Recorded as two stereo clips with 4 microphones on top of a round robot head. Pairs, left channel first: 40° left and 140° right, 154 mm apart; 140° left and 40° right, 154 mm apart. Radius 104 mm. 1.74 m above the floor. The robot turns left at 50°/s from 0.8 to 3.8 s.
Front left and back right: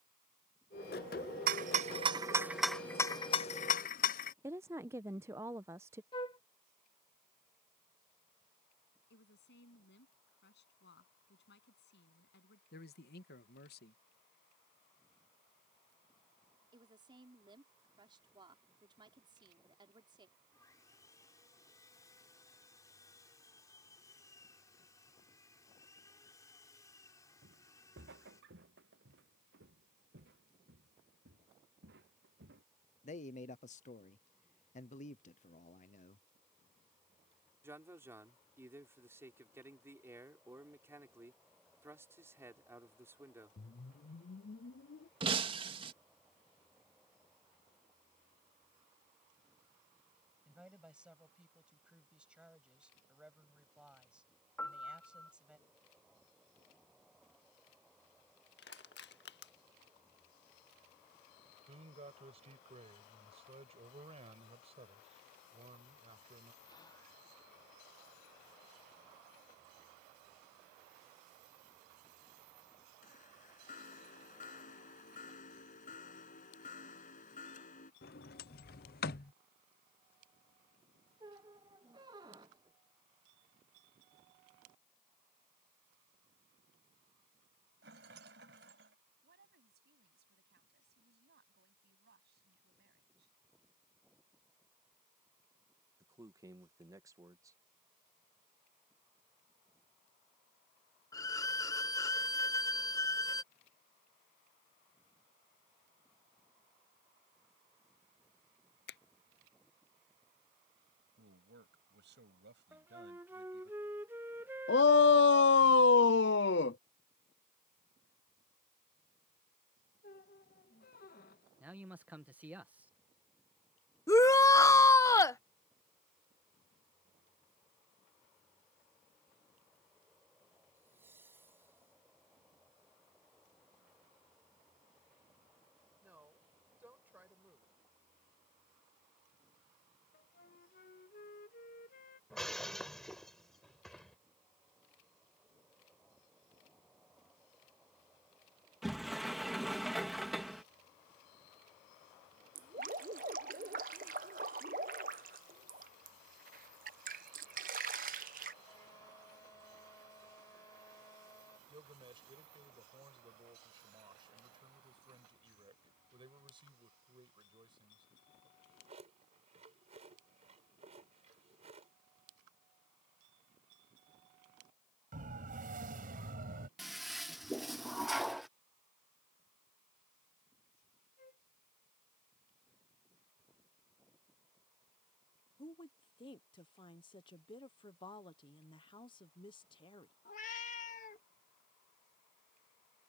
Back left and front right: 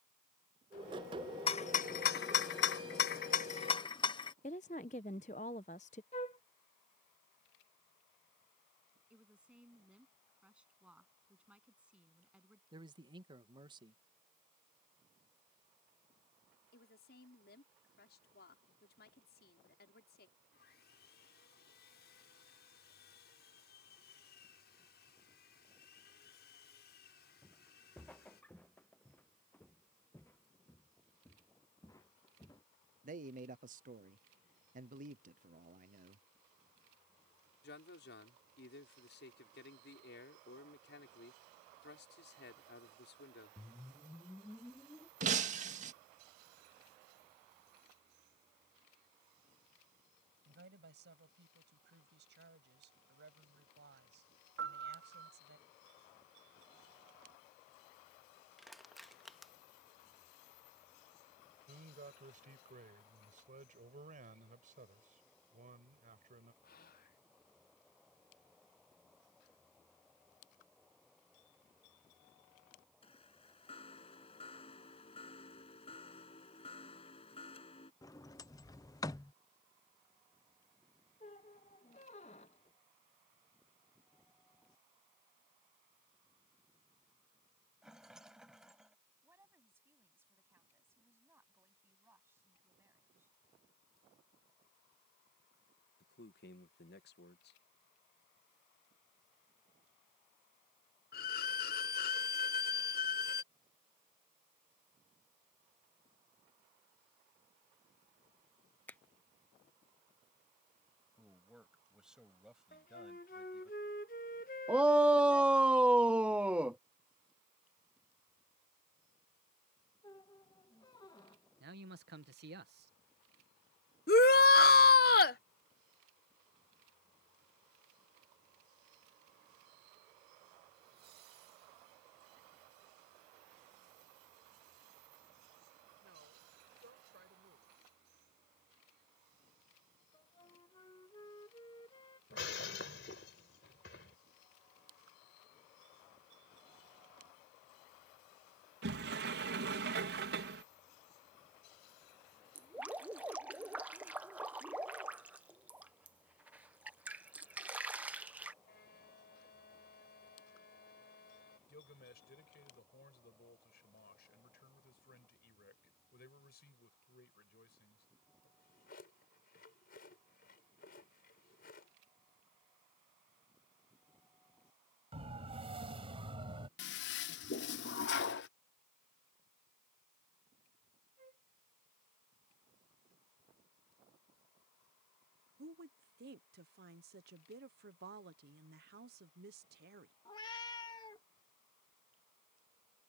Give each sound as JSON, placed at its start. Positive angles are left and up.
{"t": 1.5, "sound": "a rattle", "azimuth_deg": -165}
{"t": 4.4, "sound": "a woman speaking", "azimuth_deg": 155}
{"t": 6.1, "sound": "a flute", "azimuth_deg": 95}
{"t": 9.1, "sound": "a woman speaking", "azimuth_deg": 40}
{"t": 12.7, "sound": "a man speaking", "azimuth_deg": 20}
{"t": 16.7, "sound": "a woman speaking", "azimuth_deg": 160}
{"t": 20.5, "sound": "sawing", "azimuth_deg": 115}
{"t": 27.4, "sound": "footsteps", "azimuth_deg": -135}
{"t": 33.0, "sound": "a man speaking", "azimuth_deg": -5}
{"t": 37.6, "sound": "a man speaking", "azimuth_deg": 145}
{"t": 43.6, "sound": "a whoosh", "azimuth_deg": 60}
{"t": 45.2, "sound": "breaking glass", "azimuth_deg": -80}
{"t": 50.5, "sound": "a woman speaking", "azimuth_deg": -55}
{"t": 54.6, "sound": "a piano", "azimuth_deg": -40}
{"t": 58.6, "sound": "crushing", "azimuth_deg": 45}
{"t": 61.7, "sound": "a man speaking", "azimuth_deg": -85}
{"t": 66.6, "sound": "whispering", "azimuth_deg": 110}
{"t": 73.0, "sound": "a chime", "azimuth_deg": 80}
{"t": 78.0, "sound": "a sliding door", "azimuth_deg": 70}
{"t": 81.2, "sound": "a squeak", "azimuth_deg": 165}
{"t": 87.8, "sound": "a rattle", "azimuth_deg": -130}
{"t": 89.2, "sound": "a woman speaking", "azimuth_deg": -120}
{"t": 96.0, "sound": "a man speaking", "azimuth_deg": 150}
{"t": 101.1, "sound": "a violin", "azimuth_deg": 110}
{"t": 108.9, "sound": "a finger snap", "azimuth_deg": 60}
{"t": 111.2, "sound": "a man speaking", "azimuth_deg": -130}
{"t": 112.7, "sound": "a flute", "azimuth_deg": 150}
{"t": 114.7, "sound": "a shout", "azimuth_deg": 40}
{"t": 120.0, "sound": "a squeak", "azimuth_deg": 70}
{"t": 121.6, "sound": "a man speaking", "azimuth_deg": -55}
{"t": 124.1, "sound": "a shout", "azimuth_deg": 110}
{"t": 130.7, "sound": "laughter", "azimuth_deg": -60}
{"t": 136.0, "sound": "a woman speaking", "azimuth_deg": -60}
{"t": 140.1, "sound": "a flute", "azimuth_deg": 75}
{"t": 142.3, "sound": "breaking glass", "azimuth_deg": 130}
{"t": 148.8, "sound": "a sliding door", "azimuth_deg": -50}
{"t": 152.6, "sound": "dripping", "azimuth_deg": -120}
{"t": 158.6, "sound": "a violin", "azimuth_deg": 110}
{"t": 161.7, "sound": "a man speaking", "azimuth_deg": 160}
{"t": 168.4, "sound": "a drawer", "azimuth_deg": 170}
{"t": 175.1, "sound": "a siren", "azimuth_deg": -95}
{"t": 176.8, "sound": "a toilet flushing", "azimuth_deg": 135}
{"t": 181.2, "sound": "a flute", "azimuth_deg": 5}
{"t": 185.6, "sound": "a woman speaking", "azimuth_deg": -20}
{"t": 190.2, "sound": "a cat meowing", "azimuth_deg": 75}